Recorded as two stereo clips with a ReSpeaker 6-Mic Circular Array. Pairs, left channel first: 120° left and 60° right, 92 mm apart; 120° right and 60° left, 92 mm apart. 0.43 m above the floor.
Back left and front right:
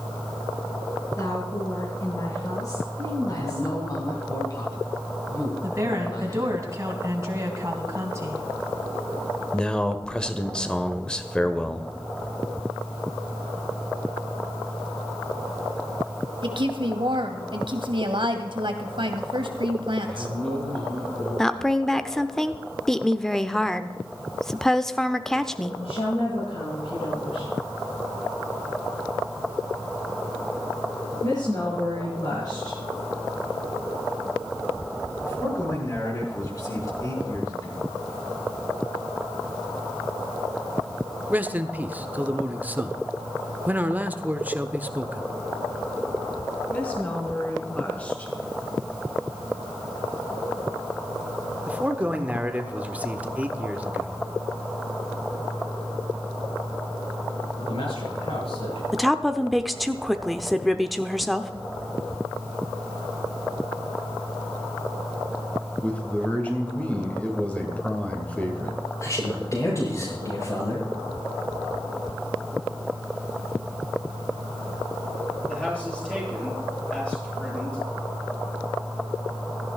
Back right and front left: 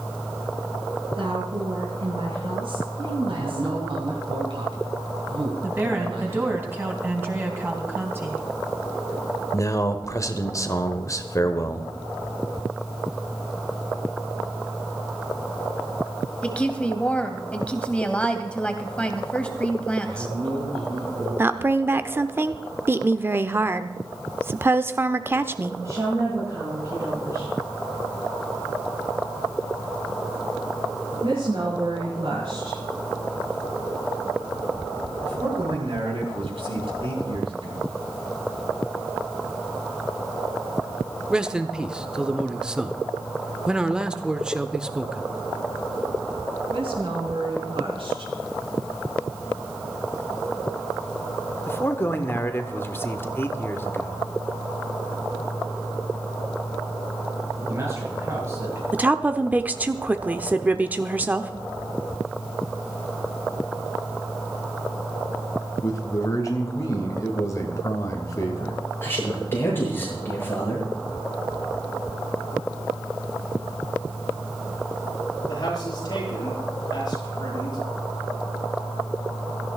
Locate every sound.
1.2 s a woman speaking: 75° left, 8 m
3.3 s a man speaking: 75° left, 4.5 m
5.6 s a woman speaking: 5° right, 3.5 m
9.5 s a man speaking: 160° right, 1.4 m
16.4 s a woman speaking: 40° right, 2 m
20.0 s a man speaking: 55° left, 5 m
21.4 s a woman speaking: 40° left, 0.8 m
25.8 s a woman speaking: 120° left, 9.5 m
31.2 s a woman speaking: 80° left, 6 m
35.2 s a man speaking: 70° left, 6 m
41.3 s a man speaking: 10° right, 1.0 m
46.7 s a woman speaking: 45° left, 4.5 m
51.7 s a man speaking: 110° right, 1.2 m
57.6 s a man speaking: 120° left, 7 m
58.9 s a woman speaking: 30° left, 0.8 m
65.8 s a man speaking: 165° right, 3 m
69.0 s a man speaking: 175° left, 8.5 m
75.5 s a man speaking: 160° right, 8.5 m